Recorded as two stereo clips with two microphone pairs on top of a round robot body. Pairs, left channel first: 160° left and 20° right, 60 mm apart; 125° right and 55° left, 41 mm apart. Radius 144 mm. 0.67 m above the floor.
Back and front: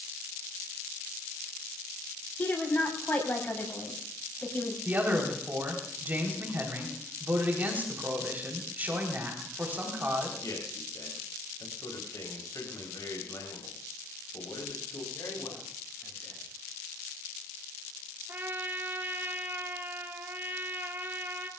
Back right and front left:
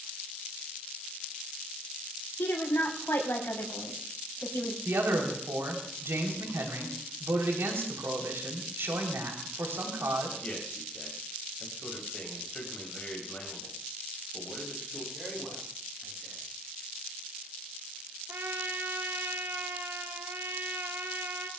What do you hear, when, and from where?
2.4 s a woman speaking: 140° right, 6.5 m
4.8 s a man speaking: 45° left, 3.5 m
10.4 s a man speaking: 170° left, 5.5 m
15.1 s a man speaking: 120° left, 7.5 m
18.3 s a trumpet: 35° left, 2 m